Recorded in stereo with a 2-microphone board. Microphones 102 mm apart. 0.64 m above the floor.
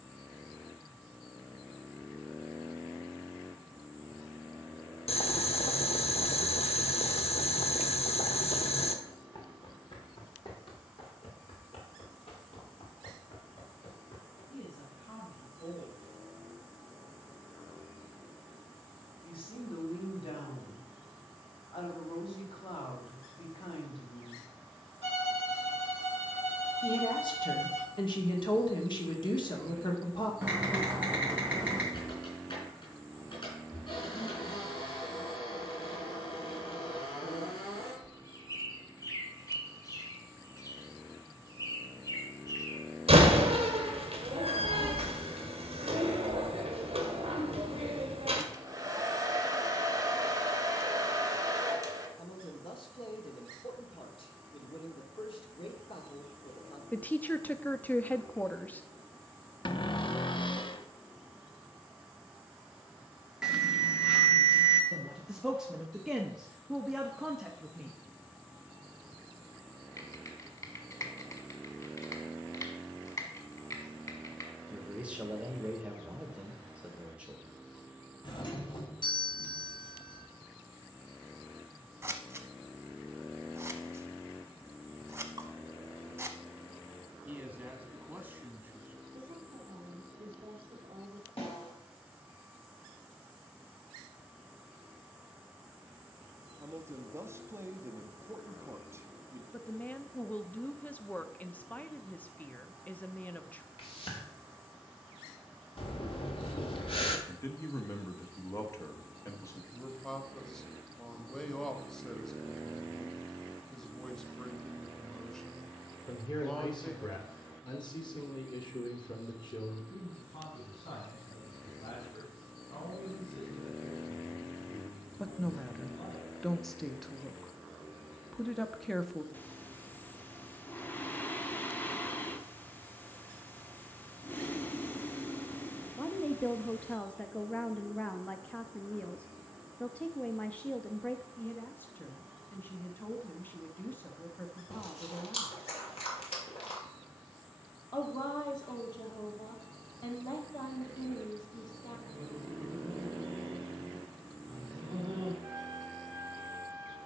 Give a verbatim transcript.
He is a powerful boy. You seem to lean down out of a rosy cloud to be kind to me. He had asked her, and she had told him she would do so if her papa. Hamilton thus played an important part in winning the first great battle for the country. The teacher took her to headquarters. Then what of the spokesman of the Gens, who will be out of contact with me? Your Grace shall at any rate have one of them, said Lord Chiltern. He has asked a question to you. The Purple Arms is best with all the... Hamilton thus played an important part. But the man who will do his work in spite of his fear is a man of truth. And then he remembered that he loved her and was... Your papas are way off, said his companion, his voice breaking with emotion. From here an icy breath, unceasingly issuing from the chill. Students of popular science, like Mister Blatchford, are always insisting that their community be... But no matter. Don't stay to look. Put it up carefully. Why do they build hotels that go round and round like Catherine wheels? They'll take away my shield and break... He had asked her, and she had told him she would do so if her papa would allow. Arise, O Jehovah, and let thine enemies be scattered.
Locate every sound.
5.1 s boiling: 80° left, 0.8 m
9.1 s running footsteps: 40° left (ahead or behind), 3 m; by 14.4 s 80° left, 6 m
14.5 s a woman speaking: 70° left (ahead or behind), 3.5 m
19.2 s a woman speaking: 60° left (ahead or behind), 3 m
25.0 s a violin: 85° left, 5.5 m
26.8 s a woman speaking: 50° left (ahead or behind), 1.9 m
30.4 s typing on a keyboard: 15° right (ahead or behind), 3 m
31.9 s a squeak: 55° left (ahead or behind), 5 m
38.0 s a bird: 35° left (ahead or behind), 1.4 m
43.1 s a door slam: 70° right (ahead or behind), 1.7 m
48.4 s a hair dryer: 35° right (ahead or behind), 1.1 m
52.2 s a man speaking: 60° left (ahead or behind), 1.8 m
56.9 s a woman speaking: 15° left (ahead or behind), 0.6 m
59.6 s a cupboard door: 50° left (ahead or behind), 0.7 m
63.4 s an alarm: 10° right (ahead or behind), 1.2 m
64.9 s a man speaking: 5° right (ahead or behind), 1.1 m
70.0 s typing on a keyboard: 35° left (ahead or behind), 1.7 m
74.7 s a man speaking: 10° right (ahead or behind), 1.9 m
78.2 s a doorbell: 50° left (ahead or behind), 1.8 m
82.0 s scissors: 25° right (ahead or behind), 0.8 m
85.4 s dripping: 40° right (ahead or behind), 0.7 m
87.2 s a man speaking: 15° right (ahead or behind), 1.2 m
89.1 s a woman speaking: 50° right (ahead or behind), 1.7 m
91.4 s a snare drum: 80° left, 5 m
96.6 s a man speaking: 25° right (ahead or behind), 0.8 m
99.5 s a woman speaking: 15° left (ahead or behind), 0.6 m
103.8 s a whoosh: 65° left (ahead or behind), 2.5 m
105.8 s breathing: 65° left (ahead or behind), 1.2 m
107.3 s a man speaking: 30° left (ahead or behind), 1.1 m
109.7 s a man speaking: 5° left (ahead or behind), 1.1 m
116.1 s a man speaking: 45° left (ahead or behind), 1.6 m
119.9 s a man speaking: 60° left (ahead or behind), 5.5 m
125.2 s a woman speaking: centre (ahead or behind), 0.7 m
129.3 s breathing: 20° left (ahead or behind), 0.7 m
136.0 s a woman speaking: 10° left (ahead or behind), 0.6 m
141.4 s a woman speaking: 20° left (ahead or behind), 0.9 m
144.7 s chewing: 75° left (ahead or behind), 2.5 m
147.9 s a woman speaking: 45° left (ahead or behind), 1.7 m
152.1 s laughter: 45° right (ahead or behind), 4 m
155.4 s a flute: 30° right (ahead or behind), 2.5 m